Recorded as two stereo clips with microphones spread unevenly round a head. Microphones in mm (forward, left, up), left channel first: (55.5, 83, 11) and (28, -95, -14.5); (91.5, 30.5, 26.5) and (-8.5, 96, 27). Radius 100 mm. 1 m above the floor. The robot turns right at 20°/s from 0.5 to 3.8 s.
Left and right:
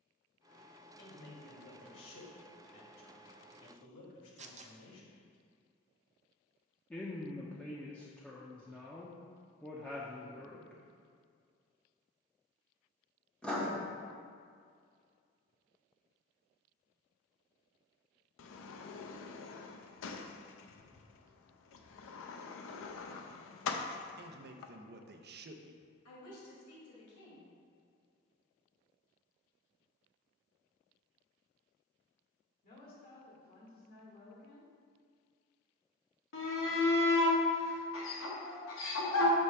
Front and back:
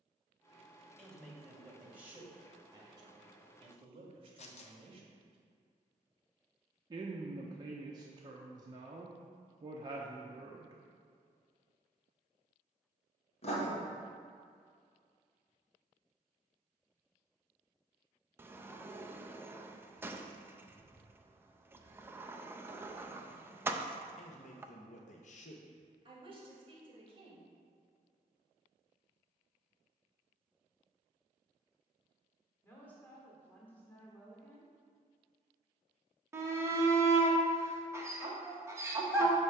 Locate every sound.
1.0 s a man speaking: 50° left, 1.7 m; by 5.4 s 105° left, 1.7 m
4.4 s tearing paper: 60° right, 0.6 m
6.9 s a woman speaking: 175° left, 0.6 m
13.4 s writing: 5° right, 1.6 m
18.4 s a sliding door: 75° left, 0.6 m
24.2 s a man speaking: 70° right, 0.6 m
26.1 s a woman speaking: 100° left, 2.0 m
32.6 s a woman speaking: 40° left, 2.5 m
36.3 s a shout: 80° left, 1.6 m